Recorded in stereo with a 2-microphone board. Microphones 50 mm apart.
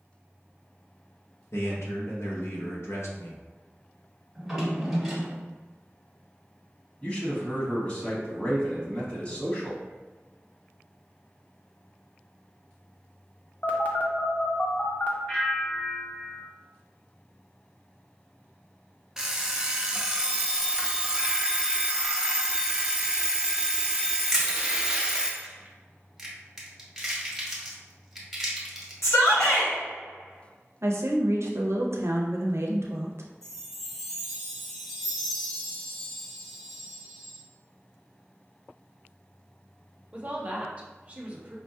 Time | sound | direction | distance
1.5 | a man speaking | 65° left (ahead or behind) | 1.0 m
4.3 | a drawer | 5° right (ahead or behind) | 1.5 m
7.0 | a man speaking | 30° left (ahead or behind) | 1.6 m
13.6 | a phone buzzing | 30° left (ahead or behind) | 0.6 m
15.3 | a bell | 25° left (ahead or behind) | 0.7 m
19.2 | an alarm clock | 10° right (ahead or behind) | 0.5 m
24.3 | crushing | 5° right (ahead or behind) | 1.4 m
29.0 | a shout | 70° left (ahead or behind) | 1.5 m
30.8 | a woman speaking | 65° right (ahead or behind) | 0.6 m
33.4 | a chime | 15° left (ahead or behind) | 1.3 m
40.1 | a woman speaking | 25° right (ahead or behind) | 0.8 m